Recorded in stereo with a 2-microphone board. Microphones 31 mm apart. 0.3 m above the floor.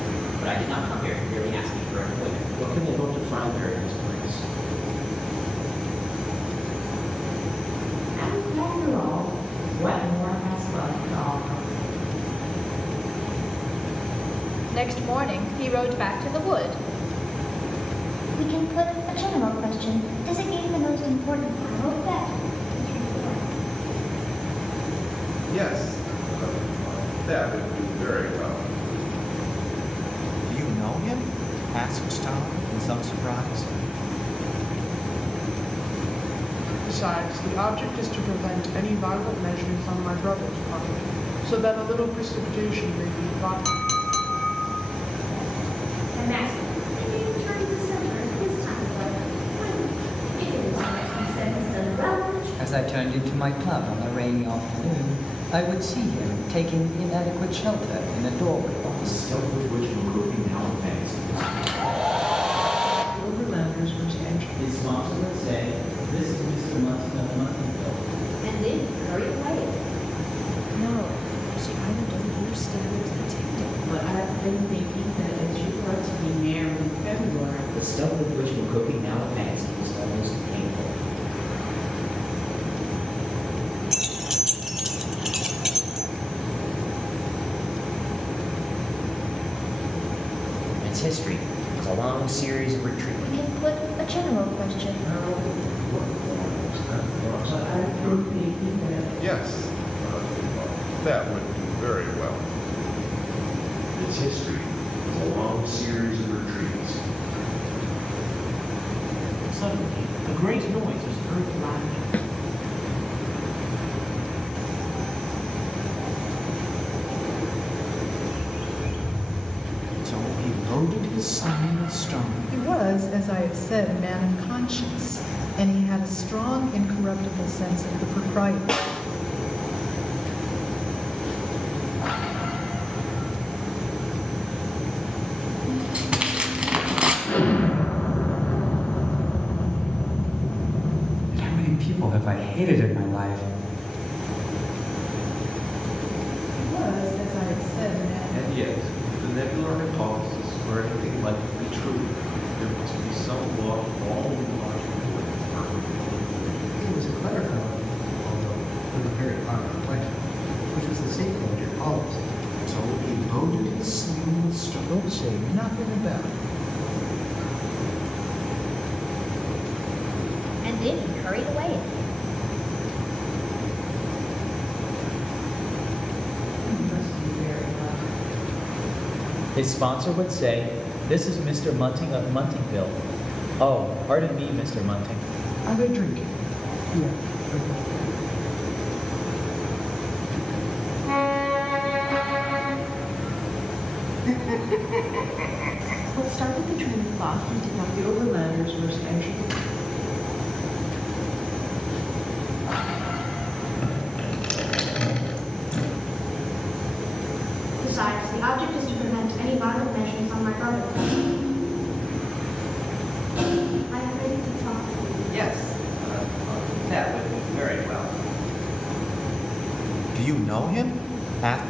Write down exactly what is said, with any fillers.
But I did not come here really asking for employment. What can they hope to find there in this place? And after all, what more has love to offer? Next morning, he rode back to the wood. We can put a general question. Designate the most important part. I hope that is reformed. Yes, uh, that would do very well. Do you know him? Asked Tom in some surprise. Besides, the object is to prevent any violent measures on my brother's part, so that a little precipitation may be forgotten. And Master, if you return to the center at this time of life, if it is meant to be sentenced as relevant. As I turned into my club on a rainy afternoon, I would see him taking inadequate shelter in a doorway. The stealth with which McCrory now advances. The overlanders were to enter. His sponsor would say, "This is Mister Muntingville." And then hurry away. No, she either doesn't understand or is pretending. But I've been thinking that as you are to be married in February, the stealth with which McCrory now advances is almost painful. History was a long series of retreat. We can put a general question. Yes, uh, that would do very well. Its history was a long series of retreats. Suddenly, a great noise was heard at laughter. Loaded his son with stone. He was, as I have said, a man of conscience, and he had a strong, incorruptible sense of the propriety. How many people have I hated in my life? He was, as I have said, a man. And yet, if the nebular hypothesis or anything like it be true, there must be some law of all logical importance for her. He was a clever fellow, although with a very odd complexion, which was the sequel of your policy. So he loaded his sling with stone. Don't say nothing about it. And then he hurried away. He must be very lucky. His sponsor would say, "This is Mister Munting of Muntingville." Oh, pardon me, Mister Munting. Are they drinking? Yeah. Okay. What started the train of thought he did not. The overlanders were to enter the... Besides, the object is to prevent any violent measures on my brother. I am ready to talk to you. Yes, uh, uh, that would do very well. Do you know him? Asked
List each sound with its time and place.
0.4 s a man speaking: 40° right (ahead or behind), 6 m
2.6 s a man speaking: 45° right (ahead or behind), 3.5 m
8.2 s a woman speaking: 65° right (ahead or behind), 4 m
14.7 s a woman speaking: 20° left (ahead or behind), 1.0 m
18.4 s a woman speaking: 45° left (ahead or behind), 2 m
21.6 s a woman speaking: 30° left (ahead or behind), 3.5 m
25.5 s a man speaking: 5° left (ahead or behind), 4 m
30.5 s a man speaking: 10° left (ahead or behind), 1.2 m
36.9 s a woman speaking: centre (ahead or behind), 1.2 m
43.6 s a clink: 10° left (ahead or behind), 0.7 m
46.2 s a woman speaking: 75° right (ahead or behind), 4.5 m
52.6 s a man speaking: centre (ahead or behind), 1.6 m
59.0 s a man speaking: 55° right (ahead or behind), 2.5 m
61.6 s a hair dryer: 30° right (ahead or behind), 1.4 m
63.1 s a woman speaking: 30° left (ahead or behind), 3.5 m
64.6 s a man speaking: 45° right (ahead or behind), 4.5 m
68.4 s a woman speaking: 20° right (ahead or behind), 5 m
70.8 s a woman speaking: 10° left (ahead or behind), 1.2 m
73.9 s a woman speaking: 10° left (ahead or behind), 3 m
77.8 s a man speaking: 75° right (ahead or behind), 4.5 m
83.9 s keys jangling: 20° right (ahead or behind), 0.9 m
90.8 s a man speaking: centre (ahead or behind), 1.1 m
93.2 s a woman speaking: 30° left (ahead or behind), 1.3 m
95.0 s a man speaking: 70° right (ahead or behind), 4 m
97.5 s a woman speaking: 70° right (ahead or behind), 6 m
99.2 s a man speaking: 25° left (ahead or behind), 1.3 m
104.0 s a man speaking: 75° right (ahead or behind), 3.5 m
109.5 s a man speaking: 40° right (ahead or behind), 3 m
112.1 s a snare drum: 50° left (ahead or behind), 0.6 m
118.2 s a bird: 65° right (ahead or behind), 2 m
120.0 s a woman speaking: 20° right (ahead or behind), 1.3 m
122.5 s a woman speaking: 25° left (ahead or behind), 1.1 m
128.7 s a snare drum: 30° left (ahead or behind), 1.4 m
135.7 s tearing paper: 40° right (ahead or behind), 1.4 m
137.2 s an explosion: 75° left (ahead or behind), 1.3 m
141.3 s a man speaking: 10° right (ahead or behind), 2 m
146.6 s a woman speaking: 15° left (ahead or behind), 2.5 m
148.3 s a man speaking: 20° right (ahead or behind), 3.5 m
154.0 s a man speaking: 25° left (ahead or behind), 3.5 m
156.8 s a man speaking: 45° left (ahead or behind), 2.5 m
162.7 s a woman speaking: 25° right (ahead or behind), 2.5 m
164.9 s a man speaking: 20° right (ahead or behind), 1.1 m
170.6 s a woman speaking: 25° right (ahead or behind), 1.2 m
176.7 s a woman speaking: 50° right (ahead or behind), 6.5 m
179.6 s a man speaking: 25° right (ahead or behind), 1.0 m
185.7 s a woman speaking: 30° left (ahead or behind), 1.8 m
191.1 s a violin: 50° right (ahead or behind), 6 m
194.2 s laughter: 15° left (ahead or behind), 1.9 m
196.2 s a woman speaking: 45° right (ahead or behind), 2 m
197.9 s a woman speaking: 60° right (ahead or behind), 3 m
199.5 s snoring: 20° right (ahead or behind), 5 m
203.8 s dripping: 45° left (ahead or behind), 2.5 m
207.8 s a woman speaking: 60° right (ahead or behind), 3.5 m
210.9 s a rattle: 75° right (ahead or behind), 5.5 m
213.9 s a woman speaking: 15° right (ahead or behind), 4.5 m
215.3 s a man speaking: 45° right (ahead or behind), 3 m
220.2 s a man speaking: 15° left (ahead or behind), 1.1 m